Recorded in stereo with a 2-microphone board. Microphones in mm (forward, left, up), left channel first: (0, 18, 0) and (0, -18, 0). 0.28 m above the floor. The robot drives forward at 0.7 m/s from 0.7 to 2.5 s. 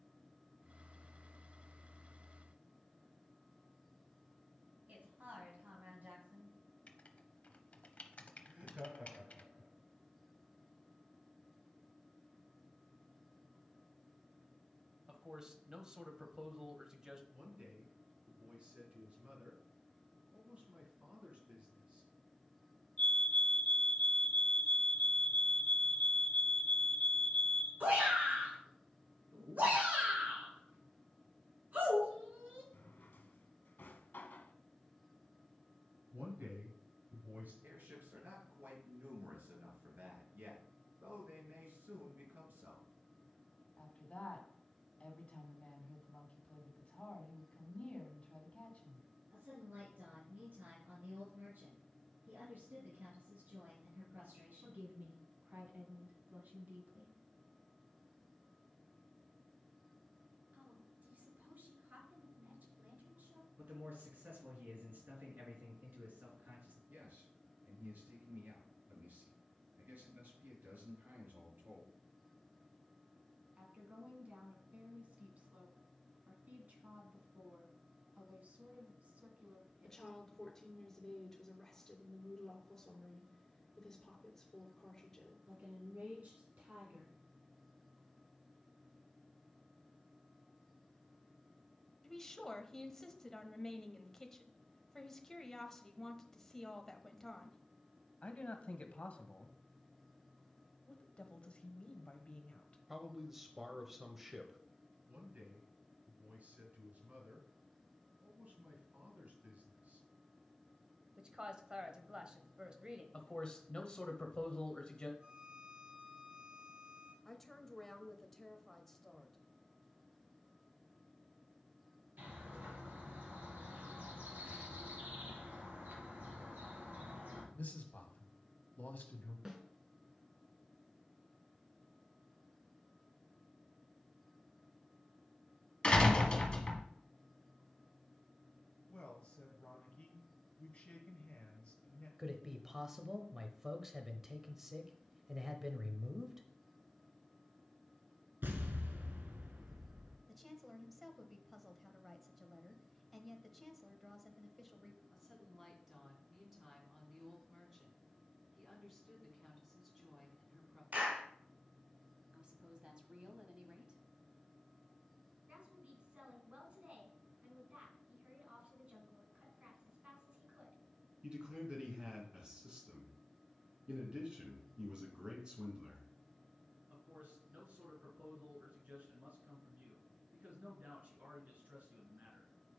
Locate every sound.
4.9 s a woman speaking: 55° right (ahead or behind), 2.5 m
6.9 s writing: 40° left (ahead or behind), 0.8 m
8.5 s laughter: 35° right (ahead or behind), 1.8 m
15.1 s a man speaking: 20° right (ahead or behind), 1.1 m
17.3 s a man speaking: 35° right (ahead or behind), 3.5 m
23.0 s a fire alarm: 35° left (ahead or behind), 3 m
27.8 s a shout: 60° right (ahead or behind), 4 m
32.7 s a drawer: 75° left (ahead or behind), 0.7 m
36.1 s a man speaking: 65° right (ahead or behind), 4.5 m
37.6 s a man speaking: 75° right (ahead or behind), 3.5 m
43.8 s a woman speaking: 35° left (ahead or behind), 2 m
49.3 s a woman speaking: 75° right (ahead or behind), 4 m
54.6 s a woman speaking: 60° right (ahead or behind), 2.5 m
60.5 s a woman speaking: 60° right (ahead or behind), 3.5 m
63.6 s a man speaking: 70° right (ahead or behind), 4 m
66.9 s a man speaking: 65° right (ahead or behind), 5 m
73.6 s a woman speaking: 50° right (ahead or behind), 2.5 m
79.8 s a woman speaking: 10° left (ahead or behind), 3 m
85.5 s a woman speaking: 55° right (ahead or behind), 3 m
92.0 s a woman speaking: 10° left (ahead or behind), 1.0 m
98.2 s a man speaking: 40° left (ahead or behind), 1.3 m
100.9 s a woman speaking: 35° left (ahead or behind), 1.1 m
102.9 s a man speaking: 10° right (ahead or behind), 0.9 m
105.1 s a man speaking: 50° right (ahead or behind), 3.5 m
111.2 s a woman speaking: 25° right (ahead or behind), 1.1 m
113.1 s a man speaking: 25° left (ahead or behind), 1.1 m
115.2 s a violin: 30° right (ahead or behind), 1.0 m
117.2 s a woman speaking: 10° left (ahead or behind), 1.0 m
122.2 s a bird: 80° right, 4 m
127.5 s a man speaking: 55° left (ahead or behind), 1.6 m
129.4 s a snare drum: 15° right (ahead or behind), 1.5 m
135.8 s a door slam: 25° left (ahead or behind), 2 m
138.9 s a man speaking: 35° left (ahead or behind), 1.2 m
142.2 s a man speaking: 10° right (ahead or behind), 0.9 m
148.4 s an explosion: 80° right, 1.1 m
150.3 s a woman speaking: centre (ahead or behind), 1.1 m
155.1 s a woman speaking: 5° right (ahead or behind), 3 m
160.9 s a clap: 60° right (ahead or behind), 3 m
162.3 s a woman speaking: 30° right (ahead or behind), 1.5 m
165.5 s a woman speaking: 45° right (ahead or behind), 3 m
171.2 s a man speaking: 25° right (ahead or behind), 2.5 m
176.9 s a man speaking: 55° right (ahead or behind), 3 m